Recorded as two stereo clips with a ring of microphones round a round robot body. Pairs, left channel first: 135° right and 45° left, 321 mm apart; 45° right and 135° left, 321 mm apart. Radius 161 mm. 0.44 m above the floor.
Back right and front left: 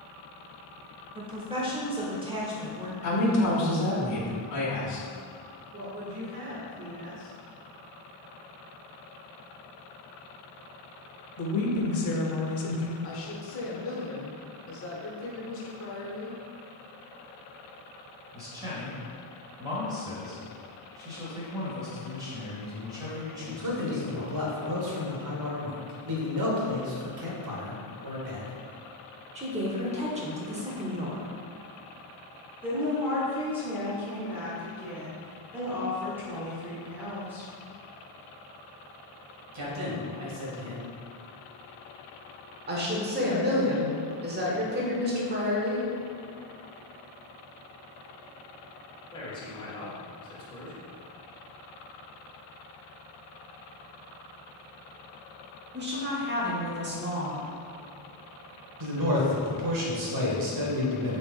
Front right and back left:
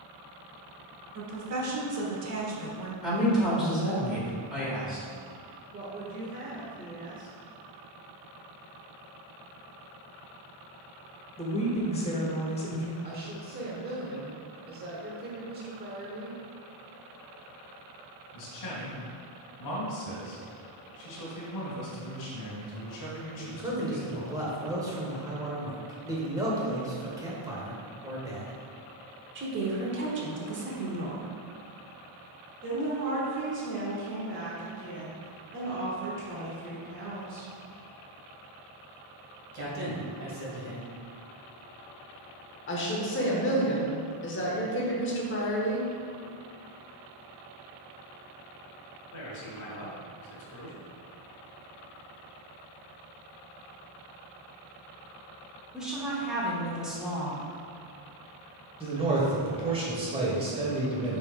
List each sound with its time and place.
1.1 s a woman speaking: 115° left, 1.2 m
3.0 s a woman speaking: 140° right, 1.6 m
5.7 s a woman speaking: 80° left, 1.0 m
11.4 s a woman speaking: 110° right, 1.1 m
13.0 s a woman speaking: 170° right, 1.0 m
18.3 s a man speaking: 35° right, 1.9 m
23.4 s a man speaking: 55° left, 1.3 m
29.4 s a woman speaking: 105° left, 1.1 m
32.6 s a woman speaking: 125° left, 1.5 m
39.5 s a man speaking: 85° left, 2.0 m
42.7 s a woman speaking: 5° right, 1.2 m
49.1 s a man speaking: 60° right, 1.7 m
55.7 s a woman speaking: 50° left, 1.2 m
58.8 s a man speaking: 65° left, 1.6 m